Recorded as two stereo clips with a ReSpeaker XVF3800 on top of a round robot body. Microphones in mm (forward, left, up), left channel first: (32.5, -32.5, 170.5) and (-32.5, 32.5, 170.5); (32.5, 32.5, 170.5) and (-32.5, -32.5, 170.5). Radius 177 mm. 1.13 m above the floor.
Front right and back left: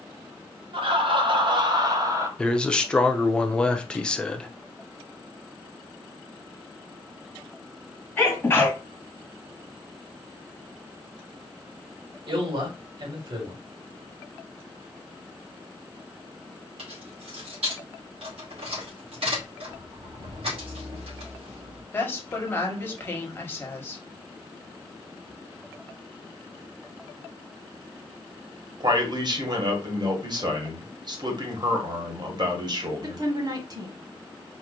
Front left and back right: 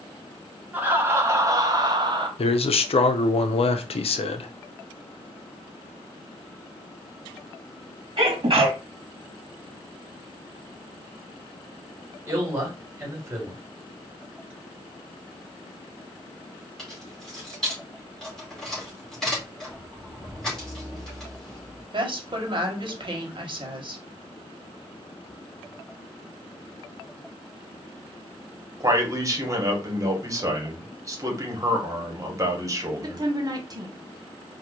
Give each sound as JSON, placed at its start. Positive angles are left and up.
{"t": 0.7, "sound": "laughter", "azimuth_deg": 150, "distance_m": 1.4}
{"t": 2.4, "sound": "a man speaking", "azimuth_deg": 35, "distance_m": 0.6}
{"t": 8.2, "sound": "a sneeze", "azimuth_deg": -115, "distance_m": 1.8}
{"t": 12.3, "sound": "a man speaking", "azimuth_deg": 155, "distance_m": 2.0}
{"t": 16.8, "sound": "keys jangling", "azimuth_deg": 130, "distance_m": 2.0}
{"t": 21.9, "sound": "a woman speaking", "azimuth_deg": -110, "distance_m": 1.6}
{"t": 28.8, "sound": "a man speaking", "azimuth_deg": 170, "distance_m": 1.7}
{"t": 33.0, "sound": "a woman speaking", "azimuth_deg": 180, "distance_m": 1.6}